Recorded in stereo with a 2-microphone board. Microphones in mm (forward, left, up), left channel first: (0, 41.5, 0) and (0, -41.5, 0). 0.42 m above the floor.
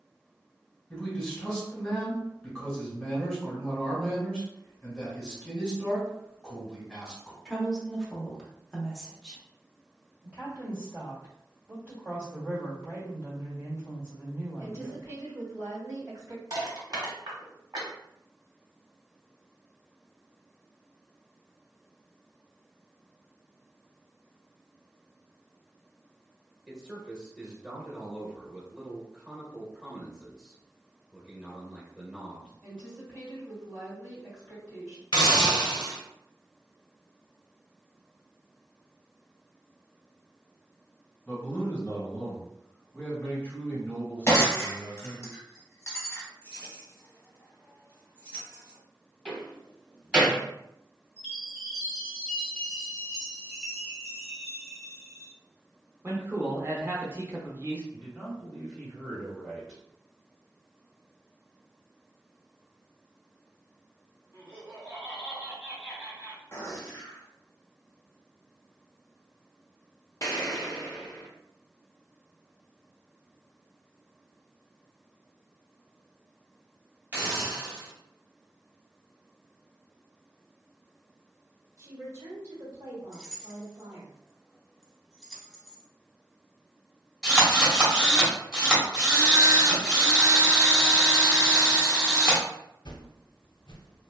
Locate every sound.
0.9 s a man speaking: 10° left (ahead or behind), 1.8 m
7.5 s a woman speaking: 5° left (ahead or behind), 0.8 m
10.2 s a woman speaking: 25° right (ahead or behind), 1.7 m
14.6 s a woman speaking: 35° right (ahead or behind), 1.7 m
16.5 s crushing: 50° right (ahead or behind), 1.5 m
26.7 s a man speaking: 10° right (ahead or behind), 0.8 m
32.6 s a woman speaking: 5° right (ahead or behind), 1.9 m
35.1 s a hiss: 70° left (ahead or behind), 0.7 m
41.3 s a man speaking: 10° left (ahead or behind), 1.8 m
44.3 s breaking glass: 30° left (ahead or behind), 1.0 m
46.4 s keys jangling: 15° left (ahead or behind), 1.7 m
49.2 s a door slam: 10° right (ahead or behind), 1.5 m
51.2 s a chime: centre (ahead or behind), 1.4 m
56.0 s a man speaking: 25° right (ahead or behind), 0.8 m
57.9 s a man speaking: 5° left (ahead or behind), 1.5 m
64.3 s laughter: 20° right (ahead or behind), 1.5 m
66.5 s a gunshot: 35° left (ahead or behind), 1.0 m
70.2 s an explosion: 40° left (ahead or behind), 0.6 m
77.1 s a hiss: 25° right (ahead or behind), 1.2 m
81.8 s a woman speaking: 30° right (ahead or behind), 1.7 m
83.1 s keys jangling: 5° right (ahead or behind), 0.7 m
87.2 s a drill: 5° right (ahead or behind), 1.3 m
92.8 s a whoosh: 65° left (ahead or behind), 0.6 m